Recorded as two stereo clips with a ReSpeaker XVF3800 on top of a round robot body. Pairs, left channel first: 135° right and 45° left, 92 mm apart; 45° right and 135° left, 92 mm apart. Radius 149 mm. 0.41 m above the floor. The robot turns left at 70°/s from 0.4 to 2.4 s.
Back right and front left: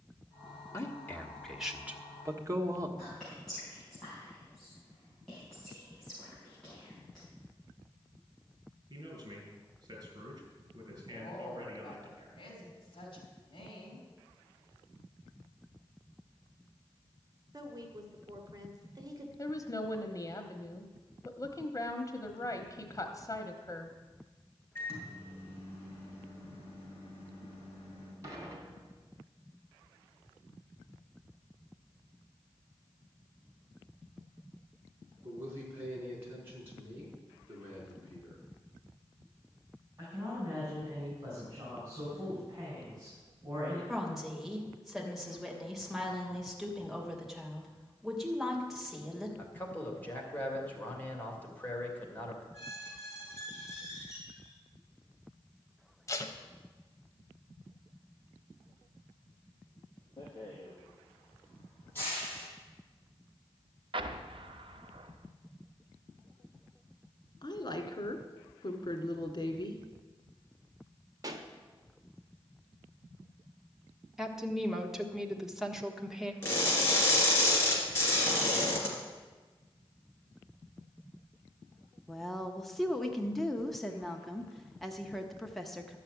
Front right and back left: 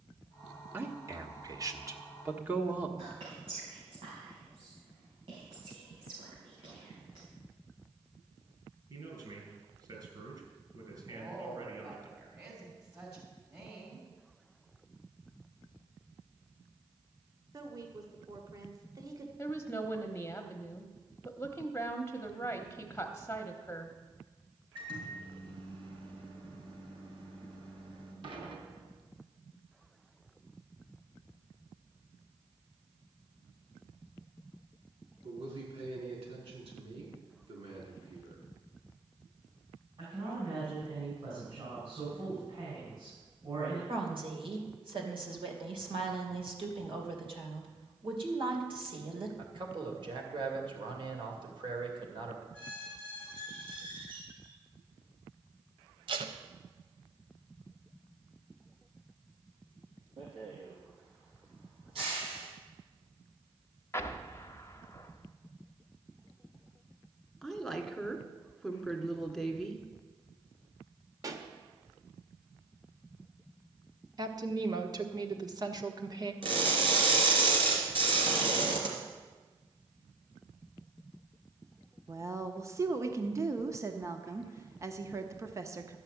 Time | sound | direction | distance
0.7 | a man speaking | 170° right | 1.6 m
3.0 | whispering | 140° left | 4 m
8.9 | a man speaking | 90° left | 4.5 m
11.1 | a woman speaking | 170° right | 4 m
17.5 | a woman speaking | 85° left | 1.8 m
19.4 | a woman speaking | 110° right | 1.2 m
24.8 | a microwave | 160° left | 4.5 m
28.2 | dishes clattering | 100° left | 3 m
35.2 | a man speaking | 110° left | 5 m
40.0 | a woman speaking | 100° left | 5.5 m
43.9 | a woman speaking | 130° left | 3 m
49.4 | a man speaking | 155° left | 2.5 m
52.5 | a squeak | 165° left | 3 m
56.1 | tape being pulled | 165° left | 0.8 m
60.2 | a rattle | 155° left | 4.5 m
63.9 | an explosion | 20° left | 0.7 m
67.4 | a woman speaking | 135° right | 1.8 m
71.2 | a pop | 90° left | 1.4 m
74.2 | a woman speaking | 130° left | 1.5 m
76.4 | crushing | 160° left | 3 m
82.1 | a woman speaking | 140° left | 1.1 m